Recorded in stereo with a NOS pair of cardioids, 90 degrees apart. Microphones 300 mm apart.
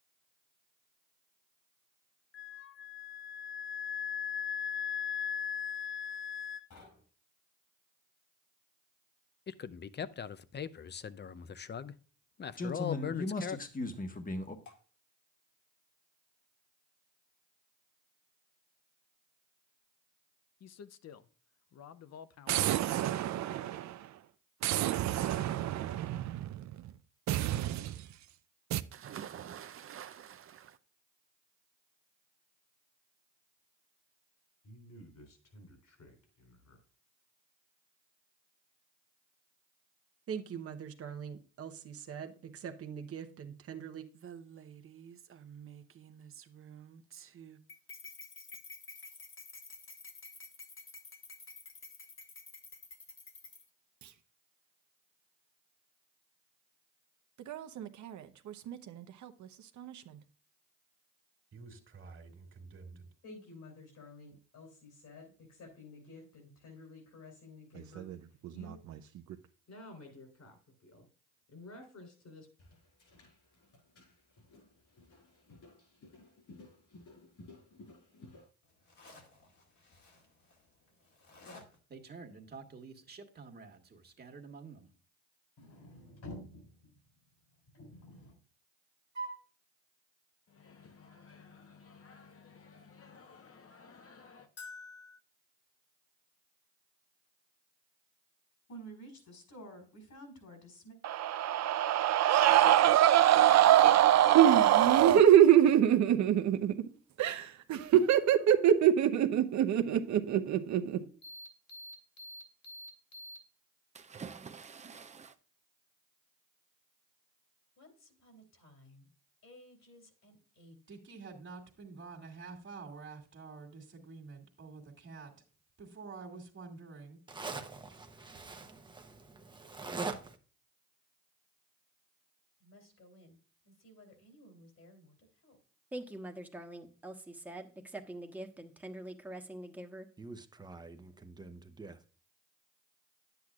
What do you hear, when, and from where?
2.3 s a flute: 45° left, 0.7 m
6.7 s knocking: 70° left, 4.5 m
9.5 s a man speaking: 35° left, 0.5 m
12.6 s a man speaking: 30° left, 1.2 m
14.7 s dripping: 65° left, 2.5 m
20.6 s a man speaking: 55° left, 0.7 m
22.5 s an explosion: 65° right, 0.5 m
28.9 s a splash: 45° right, 0.6 m
34.6 s a man speaking: 60° left, 3.5 m
40.3 s a woman speaking: 50° right, 1.0 m
44.1 s a woman speaking: 45° right, 0.9 m
47.7 s cutlery clinking: 45° left, 1.3 m
54.0 s a clunk: 65° right, 0.8 m
57.4 s a woman speaking: 65° right, 0.9 m
61.5 s a man speaking: 40° right, 2 m
63.2 s a woman speaking: 70° left, 4 m
67.7 s a man speaking: 65° right, 0.7 m
69.7 s a woman speaking: 60° left, 3.5 m
72.6 s footsteps: 70° left, 5 m
78.6 s a zipper: 70° left, 2.5 m
81.9 s a man speaking: 30° right, 1.6 m
85.6 s a sliding door: 65° left, 3.5 m
89.2 s a flute: 60° right, 1.7 m
90.5 s a microwave: 50° left, 1.1 m
94.6 s a bell: 55° left, 2 m
98.7 s a woman speaking: 70° left, 4 m
101.0 s a scream: 60° right, 0.6 m
104.3 s laughter: 65° right, 0.9 m
111.2 s an alarm: 65° left, 2.5 m
114.0 s a splash: 25° right, 0.6 m
117.8 s a woman speaking: 55° left, 3 m
120.9 s a woman speaking: 40° right, 2 m
127.3 s a zipper: 15° right, 0.9 m
132.6 s a woman speaking: 55° left, 3 m
135.9 s a woman speaking: 5° right, 1.3 m
140.2 s a man speaking: 15° right, 0.9 m